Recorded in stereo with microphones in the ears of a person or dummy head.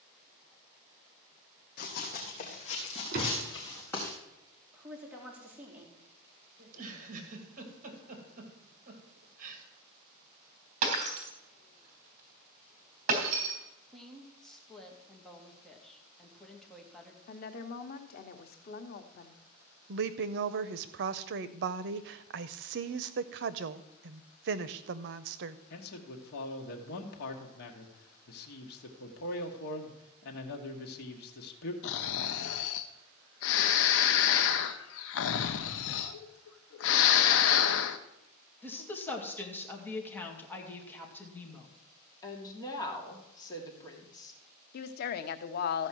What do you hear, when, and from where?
1.8 s running footsteps: 55° left (ahead or behind), 3.5 m; by 4.1 s 10° left (ahead or behind), 4.5 m
3.1 s a door slam: 55° right (ahead or behind), 3 m
4.7 s a woman speaking: 10° right (ahead or behind), 4 m
6.6 s a giggle: 45° right (ahead or behind), 2 m
10.8 s breaking glass: 45° right (ahead or behind), 3.5 m
13.9 s a woman speaking: 5° left (ahead or behind), 2 m
17.3 s a woman speaking: 50° left (ahead or behind), 0.9 m
19.9 s a woman speaking: 60° right (ahead or behind), 0.6 m
25.7 s a man speaking: 60° left (ahead or behind), 1.7 m
31.8 s snoring: 65° left (ahead or behind), 0.8 m
38.6 s a woman speaking: 10° left (ahead or behind), 2.5 m
42.2 s a woman speaking: 20° left (ahead or behind), 2.5 m
44.7 s a woman speaking: 50° left (ahead or behind), 0.7 m